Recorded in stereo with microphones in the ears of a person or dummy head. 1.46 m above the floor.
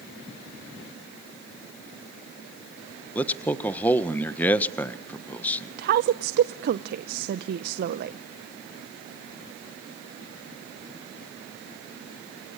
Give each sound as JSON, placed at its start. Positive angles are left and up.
{"t": 3.1, "sound": "a man speaking", "side_deg": 10, "distance_m": 1.3}
{"t": 5.8, "sound": "a woman speaking", "side_deg": -60, "distance_m": 0.8}